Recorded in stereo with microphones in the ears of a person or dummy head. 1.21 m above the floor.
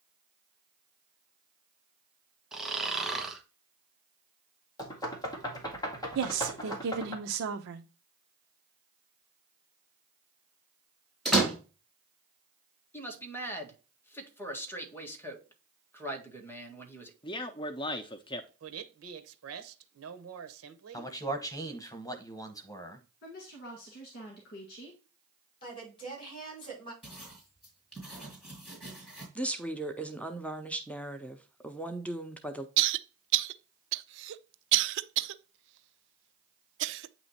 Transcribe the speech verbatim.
Yes, they've given him a sovereign. He must be mad, fit for a strait waistcoat, cried the good man when he was... The outward life of Kep... Could it be expressed no more simply? How much you are changed from what you once were. From Mister Rossiter's down to Queechy. By the dead hands at my... This reader is an unvarnished narrative of one doomed by the...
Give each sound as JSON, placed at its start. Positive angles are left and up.
{"t": 2.5, "sound": "snoring", "side_deg": 0, "distance_m": 1.1}
{"t": 4.8, "sound": "knocking", "side_deg": 20, "distance_m": 1.8}
{"t": 6.2, "sound": "a woman speaking", "side_deg": -65, "distance_m": 0.8}
{"t": 11.2, "sound": "a door slam", "side_deg": 5, "distance_m": 4.0}
{"t": 12.9, "sound": "a man speaking", "side_deg": 15, "distance_m": 1.7}
{"t": 17.2, "sound": "a man speaking", "side_deg": 25, "distance_m": 0.5}
{"t": 18.6, "sound": "a man speaking", "side_deg": -70, "distance_m": 1.0}
{"t": 20.9, "sound": "a man speaking", "side_deg": 15, "distance_m": 0.9}
{"t": 23.2, "sound": "a woman speaking", "side_deg": 55, "distance_m": 1.7}
{"t": 25.6, "sound": "a woman speaking", "side_deg": 30, "distance_m": 4.5}
{"t": 27.0, "sound": "writing", "side_deg": 0, "distance_m": 3.5}
{"t": 29.4, "sound": "a woman speaking", "side_deg": 5, "distance_m": 0.6}
{"t": 32.8, "sound": "a cough", "side_deg": -60, "distance_m": 0.7}